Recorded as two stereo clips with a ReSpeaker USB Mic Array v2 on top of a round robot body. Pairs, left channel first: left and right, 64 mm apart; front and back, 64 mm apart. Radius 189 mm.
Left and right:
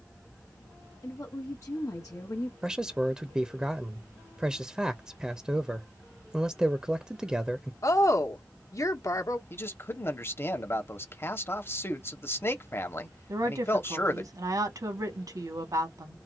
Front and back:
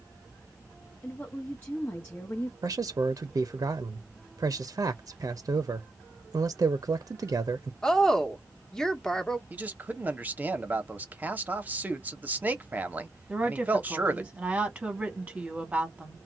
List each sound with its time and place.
1.0 s a woman speaking: 55° left, 1.0 m
2.6 s a man speaking: 165° right, 0.6 m
7.8 s a woman speaking: 80° left, 1.2 m
9.5 s a man speaking: 125° left, 1.0 m
13.3 s a woman speaking: 105° right, 1.3 m